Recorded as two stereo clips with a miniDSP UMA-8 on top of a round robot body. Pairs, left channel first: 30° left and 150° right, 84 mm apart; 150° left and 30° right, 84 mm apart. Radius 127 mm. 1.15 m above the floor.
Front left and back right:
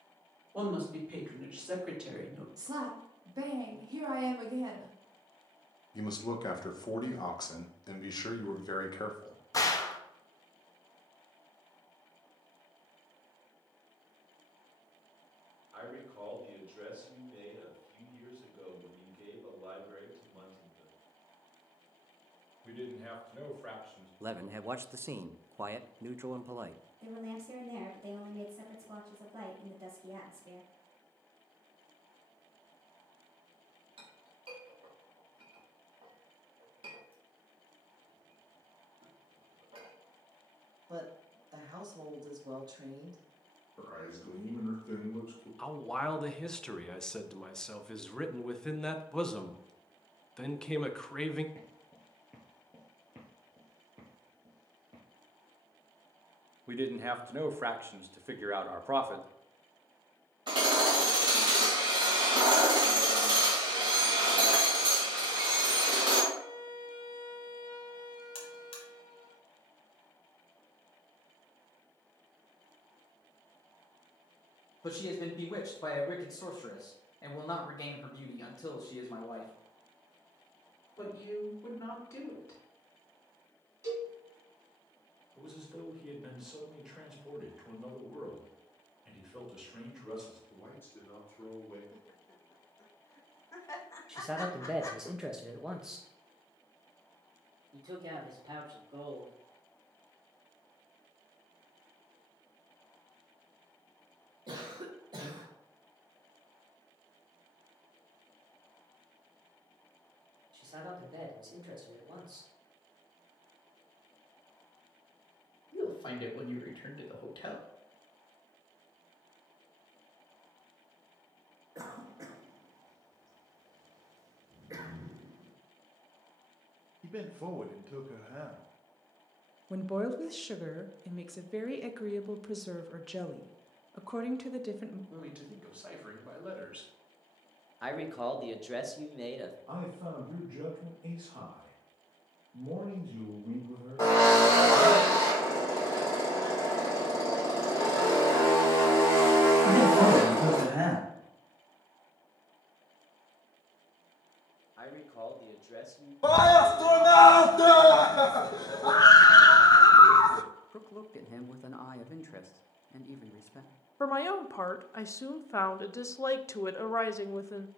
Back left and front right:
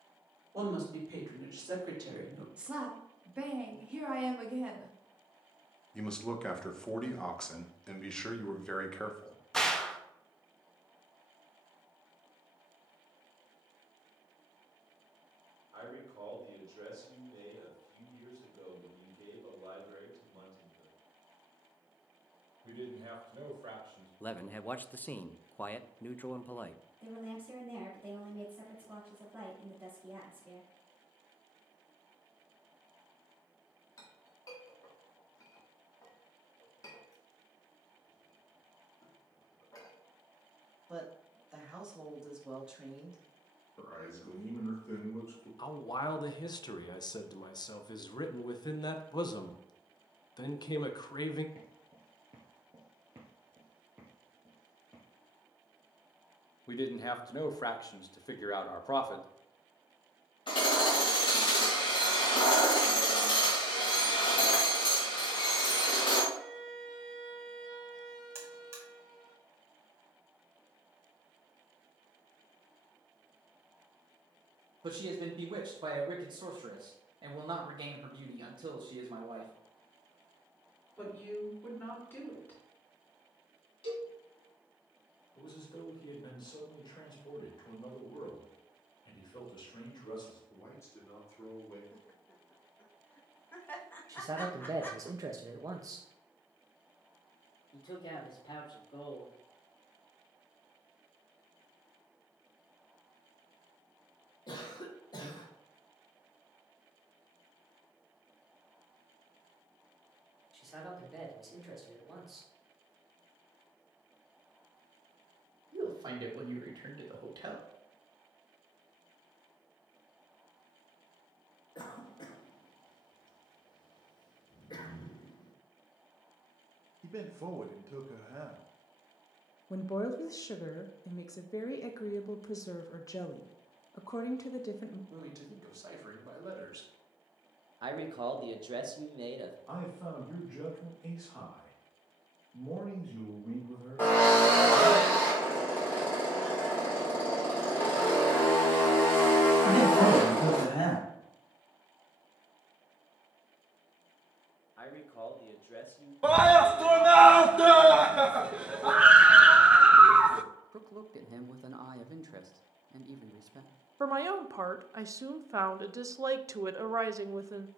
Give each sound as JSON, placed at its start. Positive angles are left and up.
{"t": 0.5, "sound": "a woman speaking", "azimuth_deg": -80, "distance_m": 3.5}
{"t": 2.6, "sound": "a woman speaking", "azimuth_deg": -105, "distance_m": 1.8}
{"t": 5.9, "sound": "a man speaking", "azimuth_deg": 70, "distance_m": 1.0}
{"t": 9.5, "sound": "a gunshot", "azimuth_deg": 70, "distance_m": 1.0}
{"t": 15.7, "sound": "a man speaking", "azimuth_deg": -75, "distance_m": 3.5}
{"t": 22.6, "sound": "a man speaking", "azimuth_deg": -55, "distance_m": 3.0}
{"t": 24.2, "sound": "a man speaking", "azimuth_deg": -165, "distance_m": 0.5}
{"t": 27.0, "sound": "a woman speaking", "azimuth_deg": -100, "distance_m": 3.0}
{"t": 34.0, "sound": "a clink", "azimuth_deg": -160, "distance_m": 1.6}
{"t": 40.9, "sound": "a woman speaking", "azimuth_deg": -110, "distance_m": 1.9}
{"t": 43.8, "sound": "a man speaking", "azimuth_deg": 95, "distance_m": 1.7}
{"t": 45.6, "sound": "a man speaking", "azimuth_deg": 115, "distance_m": 0.7}
{"t": 51.5, "sound": "footsteps", "azimuth_deg": -25, "distance_m": 1.4}
{"t": 56.7, "sound": "a man speaking", "azimuth_deg": 160, "distance_m": 0.9}
{"t": 60.5, "sound": "hammering", "azimuth_deg": 175, "distance_m": 2.0}
{"t": 66.3, "sound": "a violin", "azimuth_deg": -125, "distance_m": 4.0}
{"t": 68.3, "sound": "a buzzer", "azimuth_deg": 30, "distance_m": 1.0}
{"t": 74.8, "sound": "a man speaking", "azimuth_deg": -15, "distance_m": 1.2}
{"t": 81.0, "sound": "a woman speaking", "azimuth_deg": 85, "distance_m": 3.5}
{"t": 83.8, "sound": "a cowbell", "azimuth_deg": 155, "distance_m": 2.0}
{"t": 85.3, "sound": "a man speaking", "azimuth_deg": 125, "distance_m": 3.0}
{"t": 90.5, "sound": "a man speaking", "azimuth_deg": 95, "distance_m": 3.0}
{"t": 91.9, "sound": "laughter", "azimuth_deg": 85, "distance_m": 1.6}
{"t": 94.1, "sound": "a man speaking", "azimuth_deg": -65, "distance_m": 0.8}
{"t": 97.7, "sound": "a man speaking", "azimuth_deg": 175, "distance_m": 2.5}
{"t": 104.5, "sound": "a cough", "azimuth_deg": 180, "distance_m": 1.9}
{"t": 110.5, "sound": "a man speaking", "azimuth_deg": -120, "distance_m": 3.0}
{"t": 115.7, "sound": "a man speaking", "azimuth_deg": 5, "distance_m": 1.7}
{"t": 121.8, "sound": "a cough", "azimuth_deg": 165, "distance_m": 1.2}
{"t": 127.0, "sound": "a man speaking", "azimuth_deg": -80, "distance_m": 0.8}
{"t": 129.7, "sound": "a woman speaking", "azimuth_deg": 120, "distance_m": 0.7}
{"t": 135.1, "sound": "a man speaking", "azimuth_deg": -75, "distance_m": 1.9}
{"t": 137.8, "sound": "a man speaking", "azimuth_deg": -60, "distance_m": 0.8}
{"t": 139.7, "sound": "a man speaking", "azimuth_deg": -115, "distance_m": 1.6}
{"t": 144.0, "sound": "a drill", "azimuth_deg": 85, "distance_m": 3.5}
{"t": 149.6, "sound": "a man speaking", "azimuth_deg": 150, "distance_m": 3.0}
{"t": 154.8, "sound": "a man speaking", "azimuth_deg": 85, "distance_m": 0.9}
{"t": 156.2, "sound": "a scream", "azimuth_deg": 40, "distance_m": 0.8}
{"t": 160.7, "sound": "a man speaking", "azimuth_deg": -15, "distance_m": 0.8}
{"t": 164.0, "sound": "a woman speaking", "azimuth_deg": -5, "distance_m": 0.6}